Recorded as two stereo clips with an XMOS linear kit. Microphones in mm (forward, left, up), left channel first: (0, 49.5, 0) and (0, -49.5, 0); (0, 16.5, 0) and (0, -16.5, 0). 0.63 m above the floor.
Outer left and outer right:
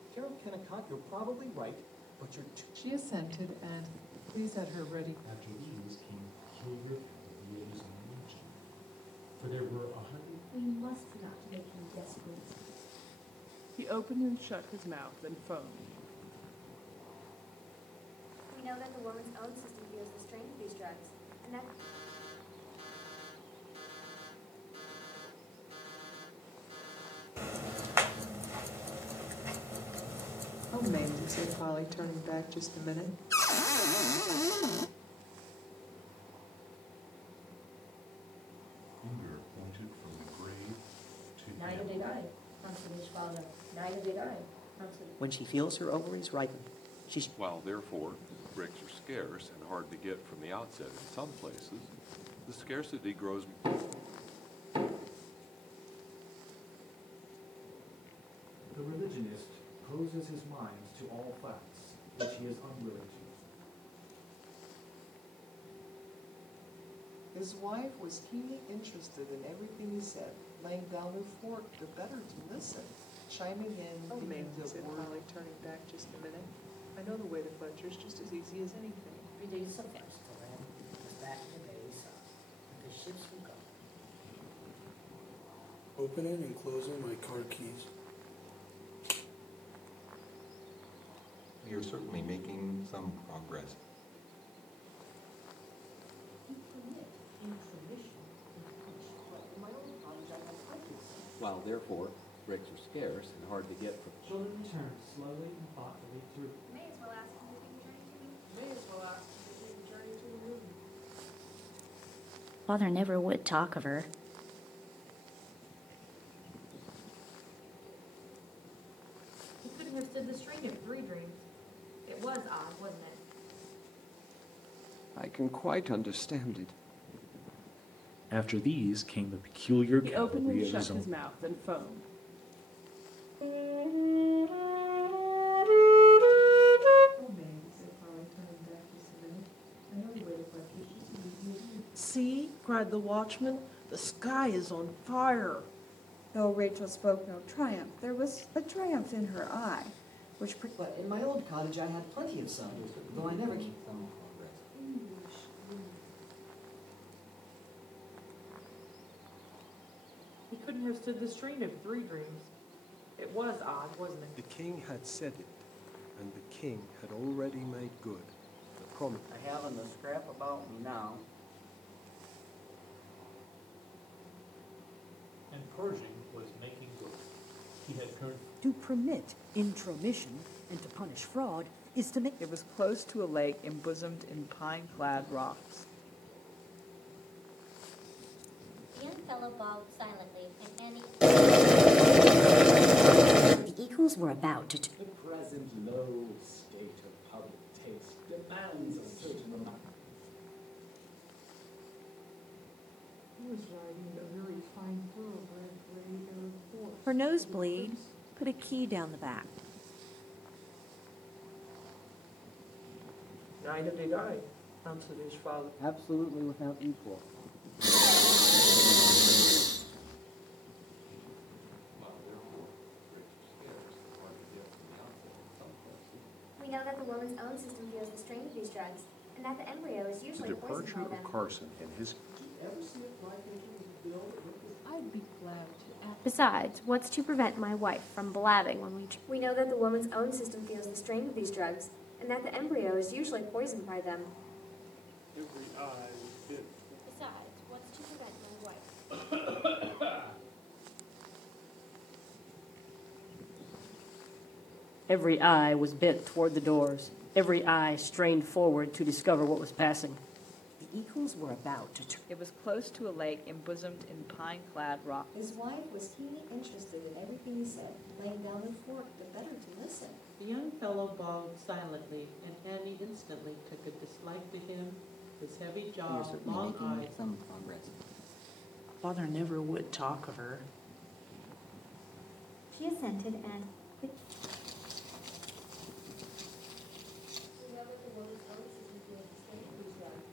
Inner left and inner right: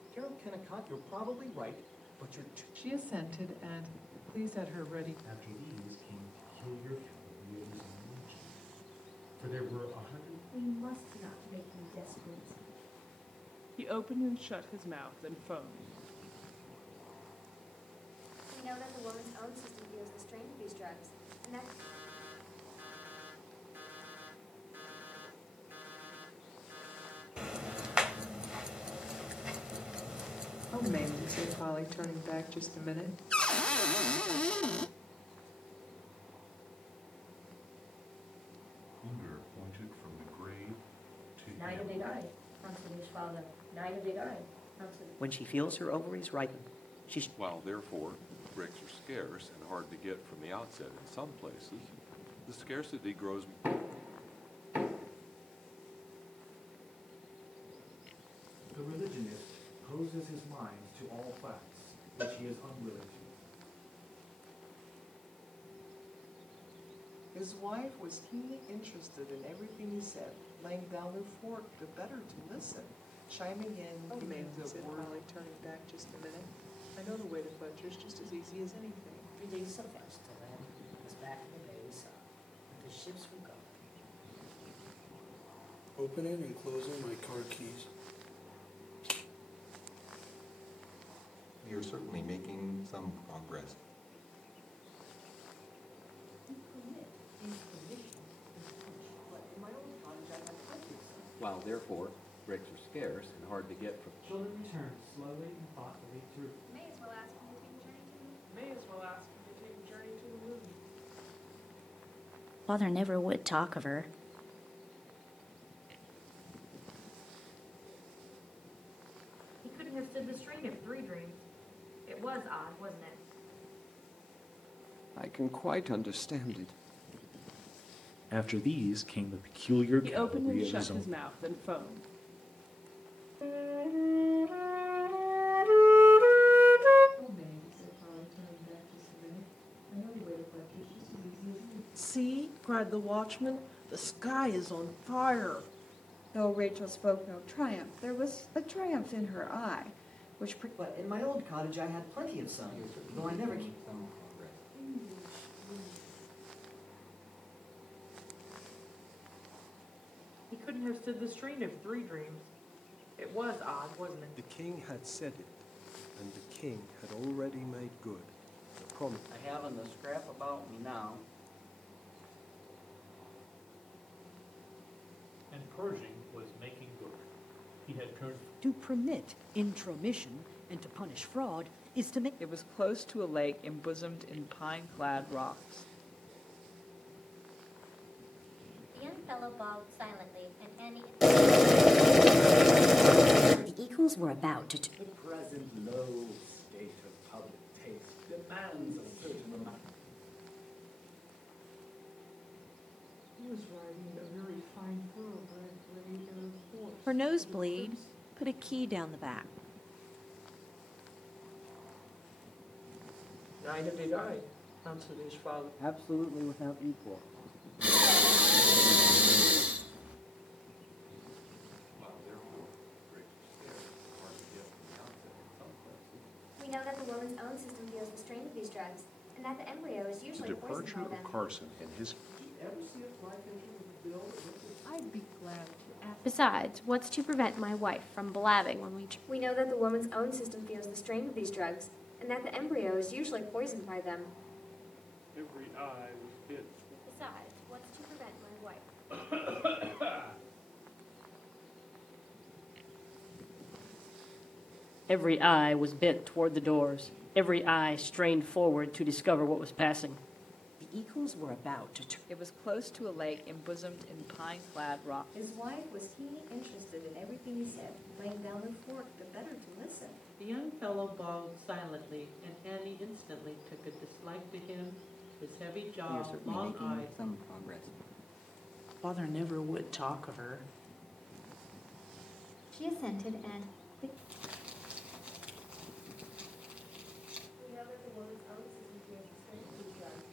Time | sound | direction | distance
0.1 | a man speaking | 50° right (ahead or behind) | 3 m
2.8 | a woman speaking | 45° right (ahead or behind) | 2.5 m
5.2 | a man speaking | 80° right | 5 m
10.5 | a woman speaking | 55° right (ahead or behind) | 9.5 m
13.8 | a woman speaking | 25° right (ahead or behind) | 0.6 m
18.5 | a woman speaking | 20° right (ahead or behind) | 4 m
21.8 | an alarm clock | 90° right | 5.5 m
27.4 | ticking | 25° right (ahead or behind) | 1.4 m
30.7 | a woman speaking | 40° left (ahead or behind) | 2.5 m
33.3 | a cupboard door | 30° left (ahead or behind) | 0.5 m
39.0 | a man speaking | 75° right (ahead or behind) | 5.5 m
41.5 | a woman speaking | 70° right (ahead or behind) | 6 m
43.7 | a woman speaking | 45° right (ahead or behind) | 8 m
45.2 | a man speaking | 45° left (ahead or behind) | 0.8 m
47.4 | a man speaking | 5° right (ahead or behind) | 0.9 m
53.6 | knocking | 60° right (ahead or behind) | 4.5 m
58.8 | a man speaking | 50° right (ahead or behind) | 8 m
62.2 | a cowbell | 70° right (ahead or behind) | 2 m
67.3 | a woman speaking | 45° right (ahead or behind) | 3.5 m
74.1 | a woman speaking | 10° right (ahead or behind) | 2.5 m
79.4 | a man speaking | 15° right (ahead or behind) | 3.5 m
86.0 | keys jangling | 25° left (ahead or behind) | 1.7 m
91.6 | a man speaking | 10° left (ahead or behind) | 2.5 m
96.5 | a man speaking | 60° right (ahead or behind) | 4.5 m
99.3 | a man speaking | 35° right (ahead or behind) | 4.5 m
101.4 | a man speaking | 55° left (ahead or behind) | 1.0 m
104.2 | a man speaking | 60° right (ahead or behind) | 5 m
106.6 | a woman speaking | 20° right (ahead or behind) | 7.5 m
108.4 | a woman speaking | 60° right (ahead or behind) | 5.5 m
112.7 | a woman speaking | 15° right (ahead or behind) | 0.5 m
119.6 | a woman speaking | 60° right (ahead or behind) | 6 m
125.2 | a man speaking | 5° left (ahead or behind) | 0.6 m
128.3 | a man speaking | 5° left (ahead or behind) | 0.6 m
130.0 | a woman speaking | 25° right (ahead or behind) | 0.9 m
133.4 | a flute | 80° right | 1.0 m
137.2 | a woman speaking | 10° right (ahead or behind) | 5.5 m
142.0 | a woman speaking | centre (ahead or behind) | 1.0 m
146.3 | a woman speaking | 30° left (ahead or behind) | 1.3 m
150.8 | a man speaking | 60° right (ahead or behind) | 3.5 m
152.7 | a man speaking | 50° right (ahead or behind) | 4 m
154.7 | a woman speaking | 80° right | 8.5 m
160.5 | a woman speaking | 45° right (ahead or behind) | 4 m
164.4 | a man speaking | 5° left (ahead or behind) | 0.6 m
169.3 | a man speaking | 25° right (ahead or behind) | 2.5 m
175.5 | a man speaking | 55° right (ahead or behind) | 4.5 m
178.6 | a man speaking | 30° right (ahead or behind) | 0.5 m
182.4 | a woman speaking | 30° left (ahead or behind) | 0.6 m
188.9 | a woman speaking | 55° right (ahead or behind) | 3.5 m
191.2 | boiling | 5° right (ahead or behind) | 1.6 m
193.7 | a woman speaking | centre (ahead or behind) | 1.2 m
195.0 | a man speaking | 75° right (ahead or behind) | 8.5 m
198.7 | a woman speaking | 70° right (ahead or behind) | 6 m
203.4 | a woman speaking | 30° right (ahead or behind) | 3 m
207.1 | a woman speaking | 20° right (ahead or behind) | 0.5 m
213.6 | a woman speaking | 20° right (ahead or behind) | 2 m
215.8 | a man speaking | 35° left (ahead or behind) | 0.8 m
217.8 | breathing | 40° right (ahead or behind) | 1.8 m
222.0 | a man speaking | 75° right (ahead or behind) | 7.5 m
226.6 | a woman speaking | 25° right (ahead or behind) | 4.5 m
230.4 | a man speaking | 25° right (ahead or behind) | 1.0 m
232.3 | a man speaking | 75° right (ahead or behind) | 7 m
234.8 | a woman speaking | 50° left (ahead or behind) | 1.3 m
236.2 | a woman speaking | 25° left (ahead or behind) | 0.6 m
239.3 | a woman speaking | 25° left (ahead or behind) | 2.5 m
245.3 | a man speaking | 60° right (ahead or behind) | 2.0 m
247.1 | a woman speaking | 75° right (ahead or behind) | 3 m
249.1 | a cough | 70° right (ahead or behind) | 3 m
255.1 | a man speaking | 30° left (ahead or behind) | 0.7 m
260.8 | a woman speaking | 25° left (ahead or behind) | 1.1 m
262.3 | a woman speaking | 10° left (ahead or behind) | 0.6 m
265.3 | a woman speaking | 60° right (ahead or behind) | 8 m
270.4 | a woman speaking | 40° right (ahead or behind) | 3.5 m
276.1 | a man speaking | 45° left (ahead or behind) | 1.2 m
279.0 | a woman speaking | 5° right (ahead or behind) | 1.3 m
282.7 | a woman speaking | 20° left (ahead or behind) | 2.5 m
284.2 | crumpling | 45° right (ahead or behind) | 2.5 m
287.6 | a woman speaking | 80° right | 5 m